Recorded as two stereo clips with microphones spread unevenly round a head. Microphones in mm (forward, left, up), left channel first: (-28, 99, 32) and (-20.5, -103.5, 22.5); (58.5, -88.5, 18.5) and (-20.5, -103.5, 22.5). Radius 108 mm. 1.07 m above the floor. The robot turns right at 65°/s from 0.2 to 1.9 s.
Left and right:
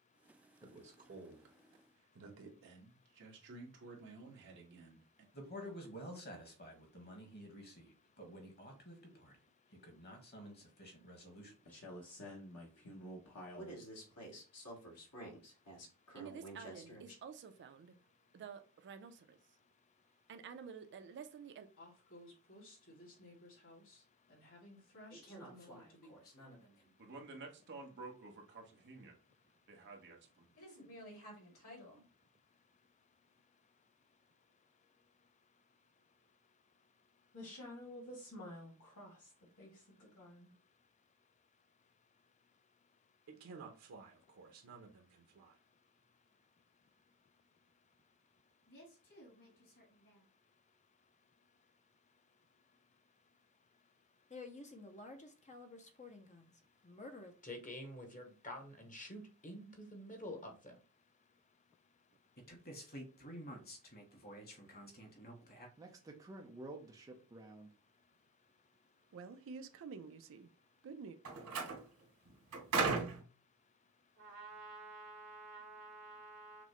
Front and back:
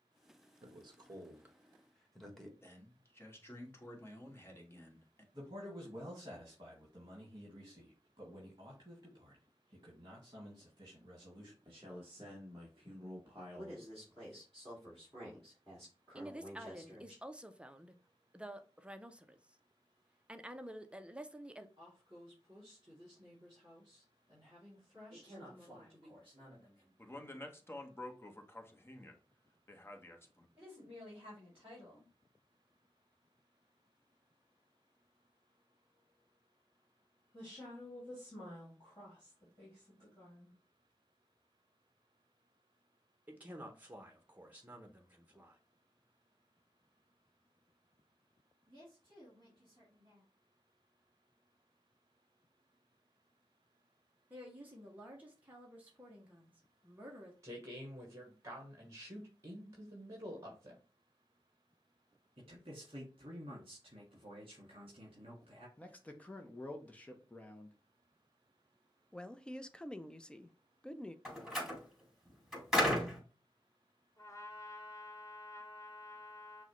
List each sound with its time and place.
0.6 s a man speaking: 160° right, 1.5 m; by 2.5 s 75° right, 1.5 m
2.6 s a man speaking: 50° right, 1.5 m
5.3 s a man speaking: 130° left, 1.6 m
11.7 s a man speaking: 115° left, 0.9 m
13.5 s a man speaking: 100° left, 1.9 m
16.1 s a woman speaking: 90° right, 0.6 m
21.8 s a woman speaking: 120° left, 2.5 m
25.1 s a man speaking: 90° left, 2 m
27.0 s a man speaking: 50° right, 1.1 m
30.6 s a woman speaking: 110° left, 3 m
37.3 s a woman speaking: 85° left, 2 m
43.3 s a man speaking: 95° right, 0.8 m
48.7 s a woman speaking: 125° left, 3.5 m
54.3 s a woman speaking: 125° left, 0.6 m
57.4 s a man speaking: 140° left, 1.1 m
62.4 s a man speaking: 140° left, 1.5 m
65.8 s a man speaking: 35° right, 0.6 m
69.1 s a woman speaking: 70° right, 0.5 m
71.2 s a door slam: 80° right, 2.5 m
74.2 s a trumpet: 45° right, 2.5 m